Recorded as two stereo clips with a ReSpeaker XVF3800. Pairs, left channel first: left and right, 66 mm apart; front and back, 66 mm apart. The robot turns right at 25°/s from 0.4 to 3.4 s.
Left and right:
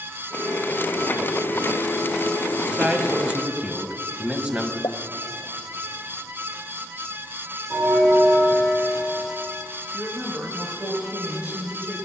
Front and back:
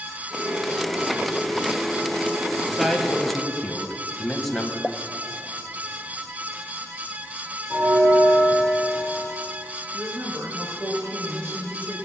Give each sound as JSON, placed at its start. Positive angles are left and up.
{"t": 2.7, "sound": "a man speaking", "azimuth_deg": -95, "distance_m": 1.1}
{"t": 4.8, "sound": "a pop", "azimuth_deg": 90, "distance_m": 0.6}
{"t": 7.7, "sound": "a bell", "azimuth_deg": -130, "distance_m": 4.0}
{"t": 9.9, "sound": "a woman speaking", "azimuth_deg": -150, "distance_m": 3.0}